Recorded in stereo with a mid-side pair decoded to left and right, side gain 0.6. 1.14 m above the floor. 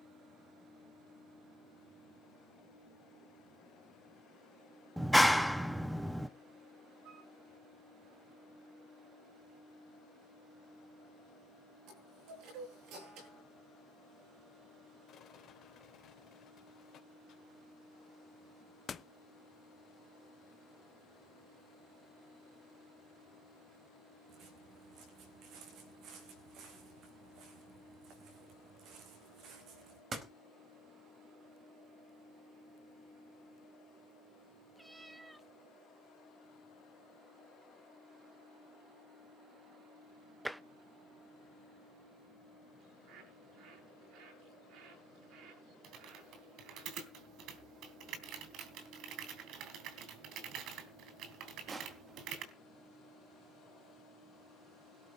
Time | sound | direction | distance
5.0 | a clap | 5° right | 1.0 m
7.0 | a flute | 70° right | 9.5 m
11.9 | a chime | 70° right | 9 m
15.1 | a rattle | 45° left | 3 m
18.9 | a door slam | 30° left | 0.8 m
24.3 | footsteps | 65° right | 5.5 m
30.1 | a door slam | 35° right | 4 m
34.8 | a cat meowing | 10° right | 1.5 m
40.5 | tapping | 10° right | 0.8 m
42.8 | a bird | 65° right | 9.5 m
45.8 | typing on a keyboard | 65° right | 3 m
51.7 | crushing | 30° right | 1.5 m